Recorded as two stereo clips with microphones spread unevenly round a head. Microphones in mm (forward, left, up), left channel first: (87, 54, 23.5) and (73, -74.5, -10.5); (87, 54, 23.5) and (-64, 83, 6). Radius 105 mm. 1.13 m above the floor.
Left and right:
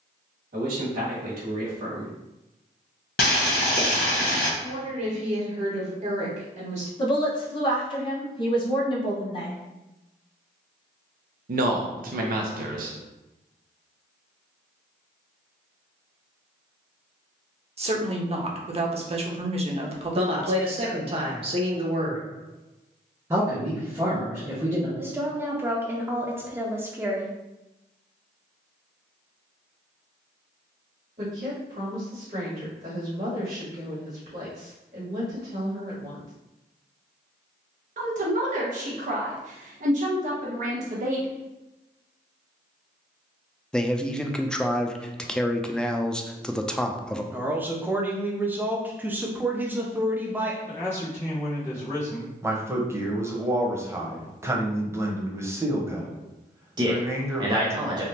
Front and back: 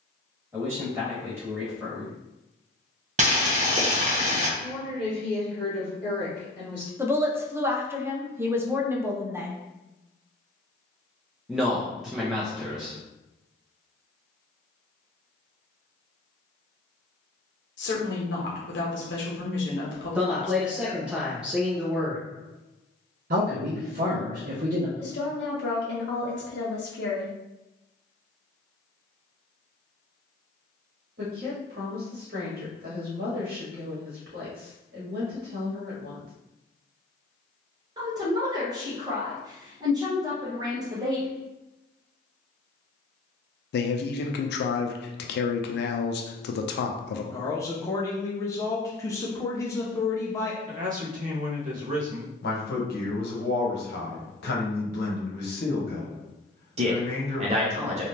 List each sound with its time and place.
0.5 s a man speaking: 110° right, 1.4 m
3.2 s boiling: 125° left, 1.1 m
4.6 s a woman speaking: 80° right, 1.3 m
7.0 s a woman speaking: 130° left, 0.6 m
11.5 s a man speaking: 105° right, 0.6 m
17.8 s a woman speaking: 55° right, 0.8 m
20.1 s a man speaking: 110° right, 0.7 m
23.3 s a man speaking: 165° right, 0.6 m
25.0 s a woman speaking: 25° right, 0.6 m
31.2 s a woman speaking: 145° right, 1.3 m
38.0 s a woman speaking: 120° right, 0.8 m
43.7 s a man speaking: 5° right, 0.5 m
47.3 s a man speaking: 75° right, 0.5 m
50.7 s a man speaking: 170° left, 0.9 m
52.4 s a man speaking: 35° right, 1.0 m
56.8 s a man speaking: 145° right, 0.6 m